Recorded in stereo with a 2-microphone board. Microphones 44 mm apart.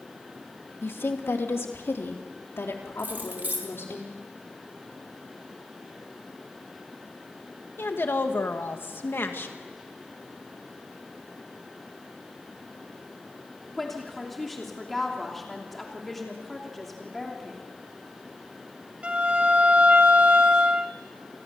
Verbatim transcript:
You think that it is pity, that it probably is nothing. Hand it over or I'll smash it. Twenty cartouches for Gavroche meant a provision of cartridges for the barricade.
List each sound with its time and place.
0.8 s a woman speaking: 70° left (ahead or behind), 2 m; by 4.0 s 75° left (ahead or behind), 4 m
3.0 s keys jangling: 45° right (ahead or behind), 3 m
7.8 s a woman speaking: 60° left (ahead or behind), 2 m
13.8 s a woman speaking: 5° left (ahead or behind), 3 m
19.0 s a violin: 30° right (ahead or behind), 1.3 m